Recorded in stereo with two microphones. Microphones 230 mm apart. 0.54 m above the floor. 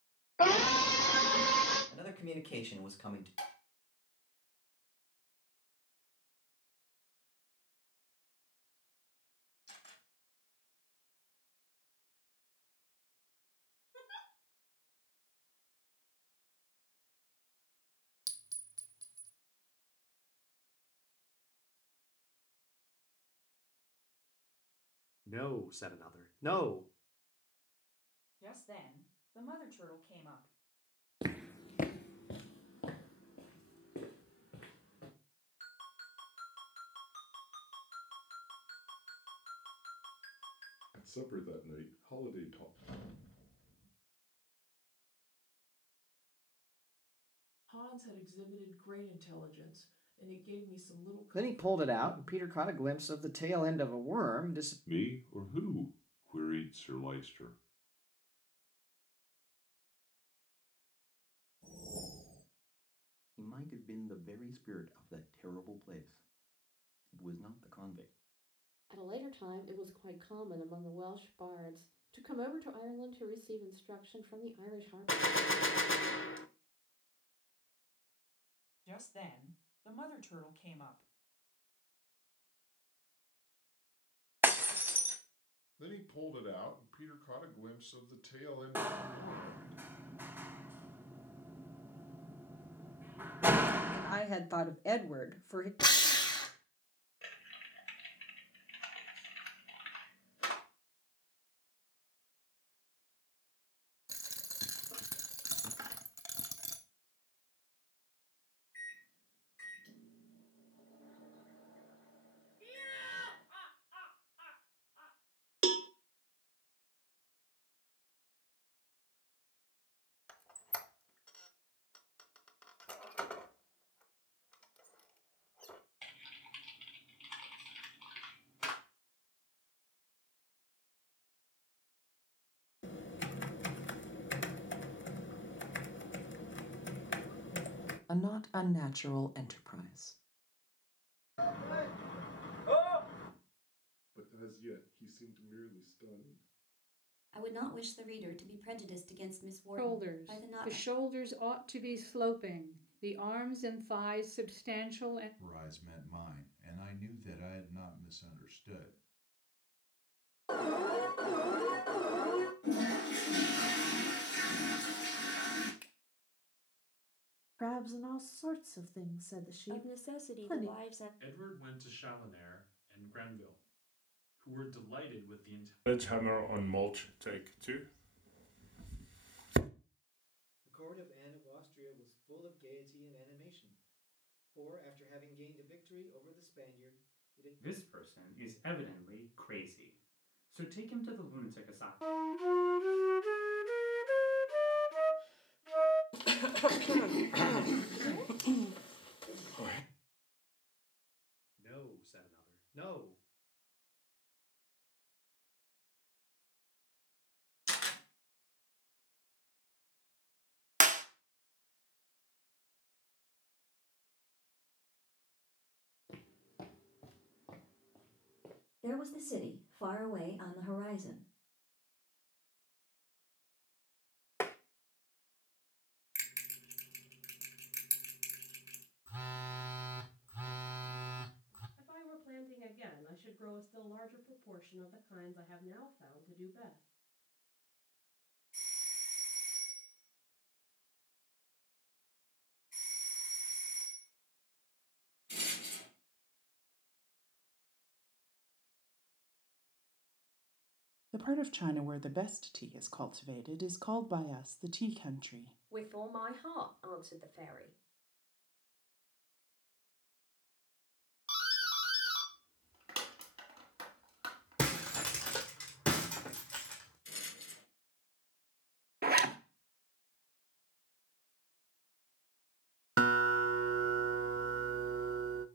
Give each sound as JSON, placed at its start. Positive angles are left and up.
{"t": 0.4, "sound": "a scream", "side_deg": 35, "distance_m": 0.9}
{"t": 1.9, "sound": "a man speaking", "side_deg": 30, "distance_m": 2.5}
{"t": 3.4, "sound": "dishes clattering", "side_deg": 60, "distance_m": 2.5}
{"t": 9.7, "sound": "a camera shutter", "side_deg": 50, "distance_m": 5.0}
{"t": 13.9, "sound": "a giggle", "side_deg": 70, "distance_m": 1.9}
{"t": 18.3, "sound": "a clink", "side_deg": -15, "distance_m": 0.7}
{"t": 25.3, "sound": "a man speaking", "side_deg": 15, "distance_m": 0.9}
{"t": 28.4, "sound": "a woman speaking", "side_deg": 20, "distance_m": 2.0}
{"t": 31.2, "sound": "footsteps", "side_deg": -20, "distance_m": 0.5}
{"t": 35.6, "sound": "a ringtone", "side_deg": 30, "distance_m": 3.0}
{"t": 40.9, "sound": "a man speaking", "side_deg": 60, "distance_m": 1.6}
{"t": 42.8, "sound": "a whoosh", "side_deg": 70, "distance_m": 1.6}
{"t": 47.7, "sound": "a woman speaking", "side_deg": 70, "distance_m": 4.0}
{"t": 51.3, "sound": "a man speaking", "side_deg": -15, "distance_m": 0.6}
{"t": 54.9, "sound": "a man speaking", "side_deg": 30, "distance_m": 0.7}
{"t": 61.6, "sound": "a whoosh", "side_deg": 60, "distance_m": 4.5}
{"t": 63.4, "sound": "a man speaking", "side_deg": 5, "distance_m": 0.9}
{"t": 68.9, "sound": "a woman speaking", "side_deg": -20, "distance_m": 1.4}
{"t": 75.1, "sound": "a gunshot", "side_deg": 60, "distance_m": 0.7}
{"t": 78.9, "sound": "a woman speaking", "side_deg": 30, "distance_m": 1.7}
{"t": 84.4, "sound": "breaking glass", "side_deg": -10, "distance_m": 1.3}
{"t": 85.8, "sound": "a man speaking", "side_deg": 65, "distance_m": 1.9}
{"t": 88.8, "sound": "a door slam", "side_deg": -10, "distance_m": 0.6}
{"t": 93.9, "sound": "a woman speaking", "side_deg": 15, "distance_m": 0.8}
{"t": 95.8, "sound": "a drill", "side_deg": 20, "distance_m": 0.9}
{"t": 97.2, "sound": "typing on a keyboard", "side_deg": 65, "distance_m": 1.4}
{"t": 104.1, "sound": "a dropped coin", "side_deg": -15, "distance_m": 0.7}
{"t": 108.7, "sound": "a microwave", "side_deg": 75, "distance_m": 1.7}
{"t": 112.6, "sound": "laughter", "side_deg": 35, "distance_m": 2.5}
{"t": 115.6, "sound": "a cowbell", "side_deg": -65, "distance_m": 0.5}
{"t": 120.3, "sound": "a squeak", "side_deg": 5, "distance_m": 0.9}
{"t": 126.0, "sound": "typing on a keyboard", "side_deg": 0, "distance_m": 2.5}
{"t": 132.8, "sound": "typing on a keyboard", "side_deg": 55, "distance_m": 0.6}
{"t": 138.1, "sound": "a woman speaking", "side_deg": 15, "distance_m": 0.8}
{"t": 141.4, "sound": "a shout", "side_deg": 55, "distance_m": 1.5}
{"t": 144.2, "sound": "a man speaking", "side_deg": 60, "distance_m": 4.5}
{"t": 147.3, "sound": "a woman speaking", "side_deg": -30, "distance_m": 1.5}
{"t": 149.8, "sound": "a woman speaking", "side_deg": -45, "distance_m": 0.8}
{"t": 155.4, "sound": "a man speaking", "side_deg": -35, "distance_m": 1.5}
{"t": 160.5, "sound": "an alarm", "side_deg": 20, "distance_m": 1.3}
{"t": 162.6, "sound": "a toilet flushing", "side_deg": 50, "distance_m": 3.0}
{"t": 165.8, "sound": "a finger snap", "side_deg": -5, "distance_m": 1.3}
{"t": 167.6, "sound": "a woman speaking", "side_deg": 10, "distance_m": 0.7}
{"t": 169.7, "sound": "a woman speaking", "side_deg": 30, "distance_m": 1.0}
{"t": 171.2, "sound": "a man speaking", "side_deg": 75, "distance_m": 3.5}
{"t": 175.9, "sound": "hammering", "side_deg": -55, "distance_m": 0.9}
{"t": 180.7, "sound": "a man speaking", "side_deg": 55, "distance_m": 5.0}
{"t": 187.6, "sound": "a man speaking", "side_deg": 60, "distance_m": 2.5}
{"t": 192.0, "sound": "a flute", "side_deg": 0, "distance_m": 0.5}
{"t": 196.1, "sound": "throat clearing", "side_deg": 20, "distance_m": 0.7}
{"t": 201.6, "sound": "a man speaking", "side_deg": 50, "distance_m": 2.0}
{"t": 207.7, "sound": "a camera shutter", "side_deg": 65, "distance_m": 1.8}
{"t": 210.8, "sound": "a clap", "side_deg": -35, "distance_m": 0.8}
{"t": 216.1, "sound": "footsteps", "side_deg": 55, "distance_m": 1.4}
{"t": 218.8, "sound": "a woman speaking", "side_deg": 25, "distance_m": 2.5}
{"t": 224.4, "sound": "tapping", "side_deg": 10, "distance_m": 0.5}
{"t": 226.2, "sound": "a bell", "side_deg": -15, "distance_m": 1.3}
{"t": 229.1, "sound": "a phone buzzing", "side_deg": -10, "distance_m": 1.0}
{"t": 231.8, "sound": "a woman speaking", "side_deg": 45, "distance_m": 4.0}
{"t": 238.5, "sound": "a doorbell", "side_deg": 35, "distance_m": 4.5}
{"t": 245.3, "sound": "a rattle", "side_deg": 50, "distance_m": 4.5}
{"t": 251.1, "sound": "a woman speaking", "side_deg": -20, "distance_m": 0.6}
{"t": 255.7, "sound": "a man speaking", "side_deg": -20, "distance_m": 1.4}
{"t": 261.3, "sound": "a doorbell", "side_deg": -25, "distance_m": 1.8}
{"t": 264.6, "sound": "breaking glass", "side_deg": 5, "distance_m": 2.5}
{"t": 267.1, "sound": "a rattle", "side_deg": 65, "distance_m": 0.8}
{"t": 269.0, "sound": "a zipper", "side_deg": -45, "distance_m": 0.7}
{"t": 273.0, "sound": "a guitar", "side_deg": -75, "distance_m": 0.7}